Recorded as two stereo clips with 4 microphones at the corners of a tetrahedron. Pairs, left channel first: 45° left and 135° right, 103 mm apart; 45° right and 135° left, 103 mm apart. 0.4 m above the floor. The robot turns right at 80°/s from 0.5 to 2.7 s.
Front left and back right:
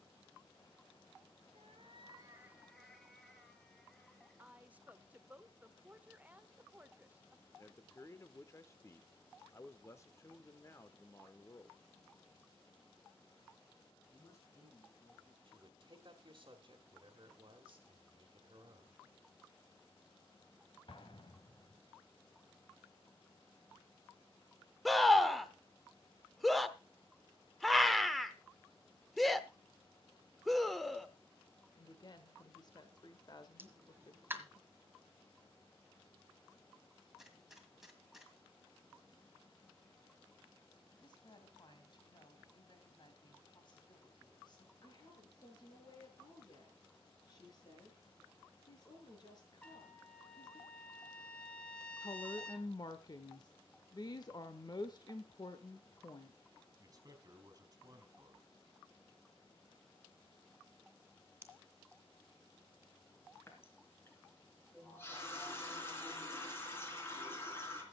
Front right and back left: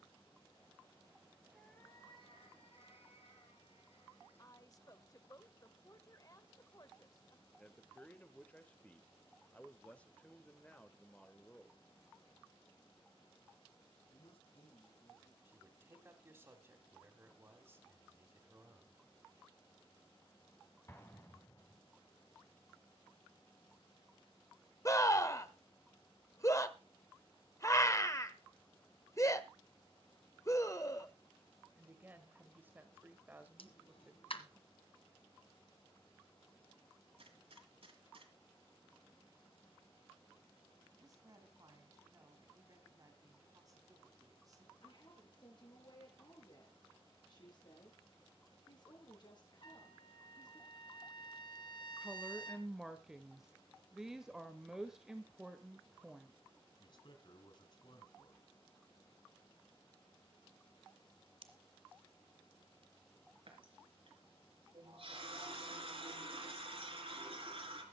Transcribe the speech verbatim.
I spoke to both the porter and the portress. At the period of which I speak, I was less attuned than now to the modern world. You must believe that she would take up your subject, whatever it was, and make it her own. And again, had he spent three thousand, he would have been king. It is gratifying to know that you recognize the impossibility of sin. I haven't sent him away at all yet, she said. He's only just come. He's been... Color and markings. These are most important points. Inspector, what's it sworn for?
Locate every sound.
1.5 s a cat meowing: 135° right, 2 m; by 4.5 s 40° right, 2 m
4.4 s a woman speaking: 70° right, 1.0 m
7.6 s a man speaking: 15° left, 0.9 m
14.1 s a man speaking: 15° right, 6 m
15.4 s a man speaking: 170° right, 1.7 m
20.9 s an explosion: 15° left, 2 m
24.9 s a scream: 45° right, 1.1 m
31.8 s a woman speaking: 70° left, 1.6 m
33.6 s a pop: 65° right, 1.5 m
37.2 s a gunshot: 140° left, 2.5 m
41.0 s a woman speaking: 85° left, 3 m
44.8 s a woman speaking: 5° right, 6.5 m
49.6 s a trumpet: 30° right, 1.7 m
52.0 s a woman speaking: 50° left, 1.1 m
56.8 s a man speaking: 80° right, 3.5 m
61.4 s a pop: 160° left, 2.5 m
63.5 s a running tap: 110° left, 3.5 m